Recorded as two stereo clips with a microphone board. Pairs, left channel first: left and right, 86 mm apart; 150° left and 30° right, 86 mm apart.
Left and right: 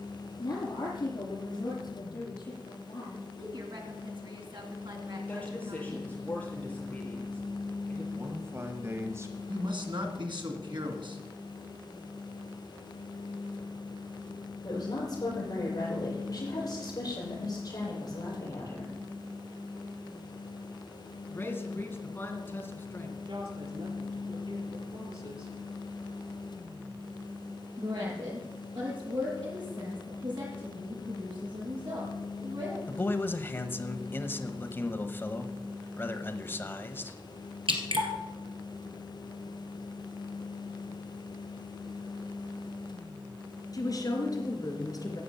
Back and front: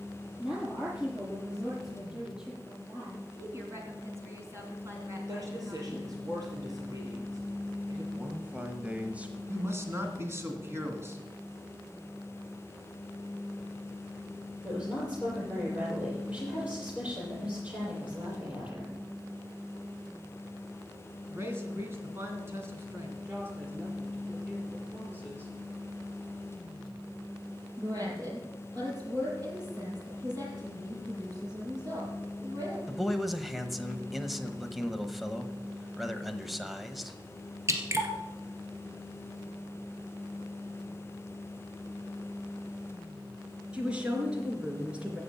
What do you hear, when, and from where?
0.4 s a woman speaking: 55° left, 8.5 m
3.4 s a woman speaking: 85° right, 3 m
5.3 s a woman speaking: 20° left, 5 m
8.1 s a man speaking: 90° right, 1.1 m
9.5 s a man speaking: 90° right, 2.5 m
14.6 s a woman speaking: 45° left, 8 m
21.3 s a man speaking: 25° left, 2.5 m
23.2 s a woman speaking: 95° right, 5 m
27.8 s a woman speaking: 70° right, 7.5 m
32.9 s a man speaking: 55° left, 1.0 m
37.7 s dripping: 85° right, 1.9 m
43.7 s a woman speaking: 45° left, 3.5 m